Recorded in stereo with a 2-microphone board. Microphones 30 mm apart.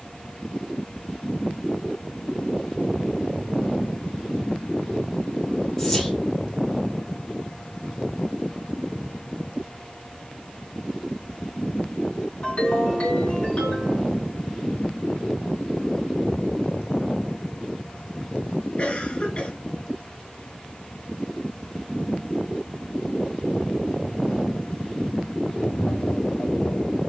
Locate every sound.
5.8 s whispering: 10° left (ahead or behind), 3.5 m
12.4 s a ringtone: 40° left (ahead or behind), 3.5 m
18.8 s a cough: 40° left (ahead or behind), 2 m
25.6 s tapping: 75° left (ahead or behind), 1.7 m